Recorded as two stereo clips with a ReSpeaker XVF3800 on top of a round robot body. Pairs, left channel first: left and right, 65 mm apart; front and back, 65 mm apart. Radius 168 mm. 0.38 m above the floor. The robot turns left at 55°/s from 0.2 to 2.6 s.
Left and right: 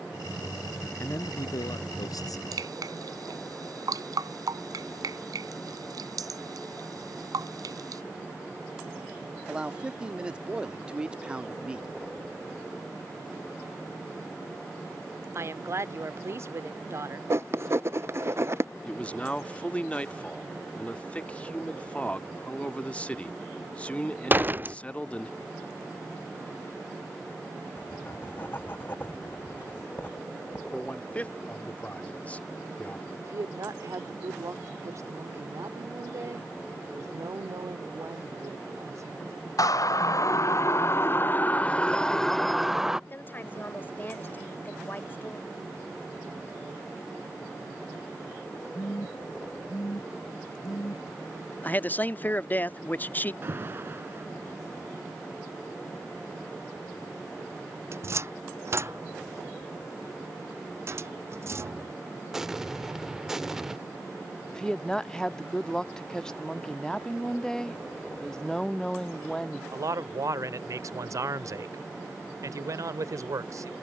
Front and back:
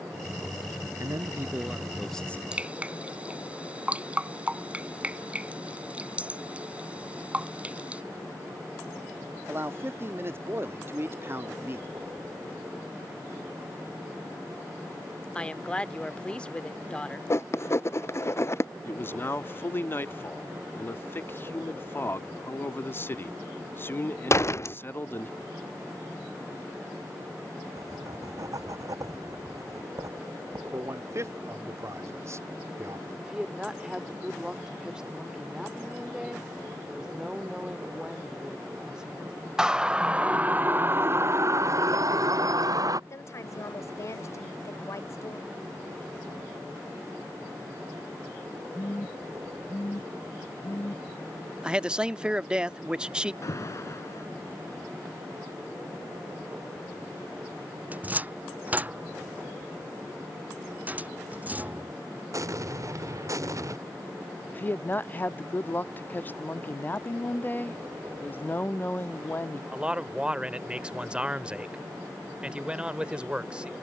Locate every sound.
1.0 s a man speaking: 145° left; by 2.4 s 70° left
2.5 s dripping: 105° right; by 8.0 s 110° right
9.5 s a man speaking: 155° right
15.3 s a woman speaking: 70° right
17.3 s writing: 45° right
18.9 s a man speaking: 30° left
24.3 s a door slam: 35° right
27.8 s writing: 150° left
30.7 s a man speaking: 150° left
33.2 s a woman speaking: 105° right
39.6 s a siren: 100° left; by 43.0 s 170° right
43.1 s a woman speaking: 35° left
48.7 s a phone buzzing: 60° left
51.6 s a man speaking: 115° left
53.4 s an alarm: 40° right
57.9 s a cupboard door: 120° right
62.3 s an explosion: 170° right
64.5 s a woman speaking: 20° left
69.7 s a man speaking: 105° right